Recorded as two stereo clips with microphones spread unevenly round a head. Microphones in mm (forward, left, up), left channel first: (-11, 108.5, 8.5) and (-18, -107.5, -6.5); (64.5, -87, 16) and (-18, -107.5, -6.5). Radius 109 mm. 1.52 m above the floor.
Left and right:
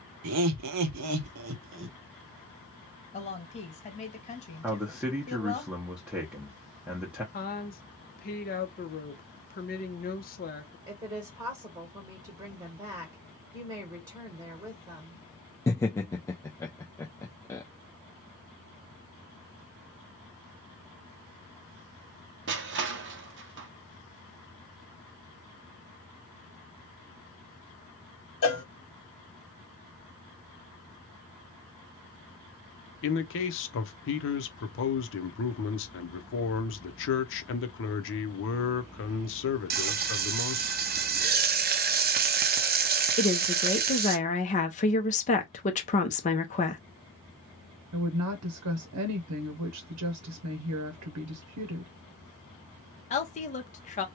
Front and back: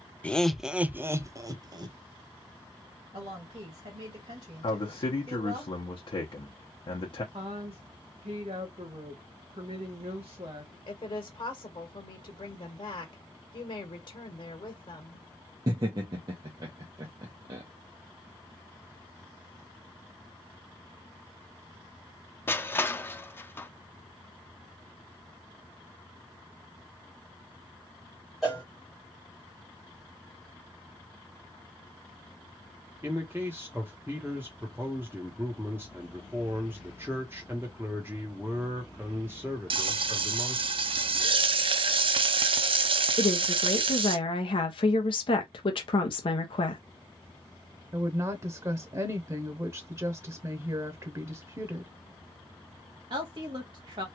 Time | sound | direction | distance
0.2 | laughter | 65° right | 0.7 m
3.1 | a woman speaking | 150° left | 1.6 m
4.6 | a man speaking | 5° right | 0.9 m
7.3 | a woman speaking | 140° left | 0.8 m
10.9 | a woman speaking | 20° right | 1.2 m
15.7 | laughter | 165° left | 0.5 m
22.5 | crushing | 60° right | 0.6 m
28.4 | a cowbell | 100° left | 0.9 m
33.0 | a man speaking | 110° left | 0.8 m
39.7 | frying | 140° right | 0.5 m
43.2 | a woman speaking | 30° left | 0.7 m
47.9 | a woman speaking | 110° right | 0.8 m
53.1 | a woman speaking | 150° left | 0.9 m